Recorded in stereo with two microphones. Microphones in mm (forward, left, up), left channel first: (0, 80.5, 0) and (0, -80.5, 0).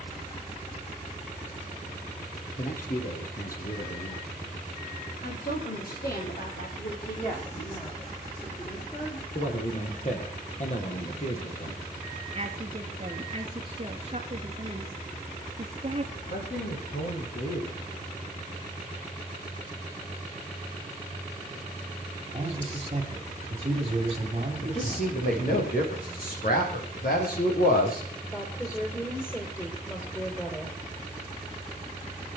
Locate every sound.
2.6 s a man speaking: 60° left (ahead or behind), 3 m
5.2 s a woman speaking: 65° left (ahead or behind), 4 m
7.2 s a woman speaking: 35° left (ahead or behind), 5.5 m
9.3 s a man speaking: 45° left (ahead or behind), 3 m
12.3 s a woman speaking: 40° right (ahead or behind), 1.7 m
16.1 s a man speaking: 70° left (ahead or behind), 5 m
22.3 s a man speaking: 35° right (ahead or behind), 3.5 m
24.6 s a man speaking: 60° left (ahead or behind), 4.5 m
28.3 s a woman speaking: 15° left (ahead or behind), 3 m